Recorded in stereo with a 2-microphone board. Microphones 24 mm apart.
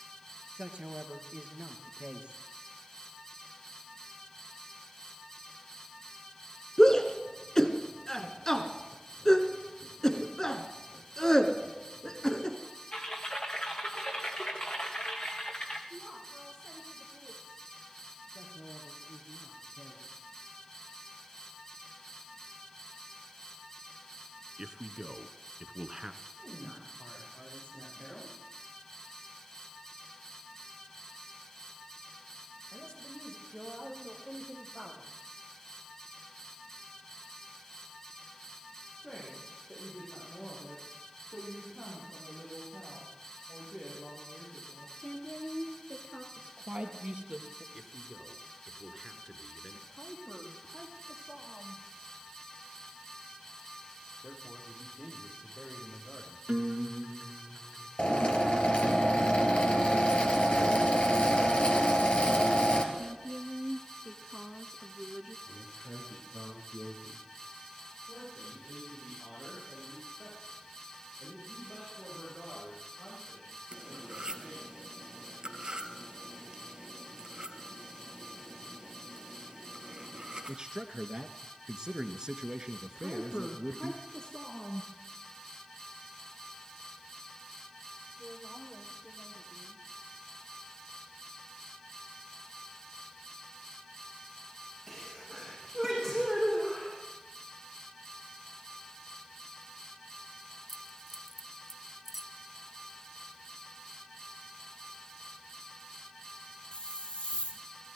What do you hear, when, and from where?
0.5 s a man speaking: 55° right (ahead or behind), 2 m
6.8 s a shout: 25° left (ahead or behind), 1.6 m
12.9 s typing on a keyboard: 50° left (ahead or behind), 2.5 m
15.9 s a woman speaking: 40° left (ahead or behind), 6 m
18.3 s a man speaking: 60° left (ahead or behind), 4 m
24.6 s a man speaking: 30° right (ahead or behind), 1.1 m
26.4 s a man speaking: 80° left, 10 m
32.7 s a man speaking: 35° left (ahead or behind), 5.5 m
38.9 s a woman speaking: 60° left (ahead or behind), 7.5 m
45.0 s a woman speaking: 55° left (ahead or behind), 2.5 m
46.4 s a woman speaking: 45° right (ahead or behind), 3 m
47.7 s a man speaking: 10° right (ahead or behind), 2 m
49.9 s a woman speaking: 45° left (ahead or behind), 4.5 m
54.2 s a man speaking: 30° left (ahead or behind), 4.5 m
56.5 s a guitar: 65° right (ahead or behind), 2.5 m
58.0 s a drill: 55° left (ahead or behind), 3 m
62.9 s a woman speaking: 25° right (ahead or behind), 1.2 m
65.5 s a man speaking: 75° left (ahead or behind), 5 m
68.1 s a man speaking: 70° left (ahead or behind), 8 m
73.7 s cutlery clinking: 35° right (ahead or behind), 1.4 m
80.5 s a man speaking: 35° right (ahead or behind), 1.5 m
83.0 s a woman speaking: 40° left (ahead or behind), 1.8 m
88.2 s a woman speaking: 15° left (ahead or behind), 4.5 m
94.9 s a sneeze: 15° left (ahead or behind), 5.5 m
100.7 s keys jangling: 15° right (ahead or behind), 1.1 m
106.7 s a hiss: 60° left (ahead or behind), 1.3 m